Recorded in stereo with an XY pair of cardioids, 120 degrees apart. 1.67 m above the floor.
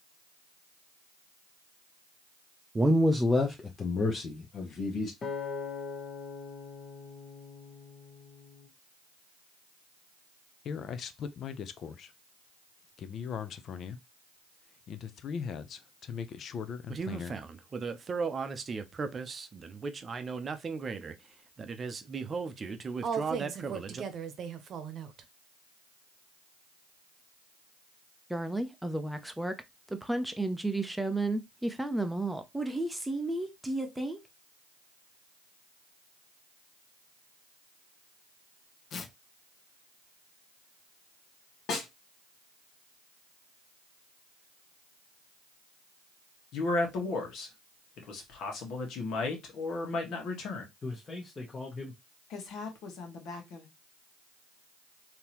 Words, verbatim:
One was left at the mercy of Vivi's. Here I split my discourse. Give me your arm, Sophronia. Into three heads to make it shorter and plainer. What you have found, with a thorough honesty of purpose, than which I know nothing greater, that it has behoved you to withdraw that privilege. All things have worked together as they have fallen out. Charlie of the waxwork, the Punch and Judy Showman, he found them all. Would he see me, do you think? You were at the wars. It was possible that you might or might not return. To his face, they called him. His hat was on the back of it.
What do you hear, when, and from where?
2.8 s a man speaking: 20° right, 0.5 m; by 5.1 s 55° left, 1.4 m
5.2 s a guitar: 40° left, 1.1 m
10.7 s a man speaking: 50° left, 0.6 m
16.9 s a man speaking: 30° right, 0.6 m
23.0 s a woman speaking: 45° right, 0.9 m
28.3 s a woman speaking: straight ahead, 0.6 m
32.5 s a woman speaking: 5° right, 1.1 m
38.9 s tearing paper: 55° left, 1.0 m
41.7 s a snare drum: 70° left, 2 m
46.5 s a man speaking: 70° left, 1.5 m
50.8 s a man speaking: 25° left, 1.1 m
52.3 s a woman speaking: 65° left, 1.4 m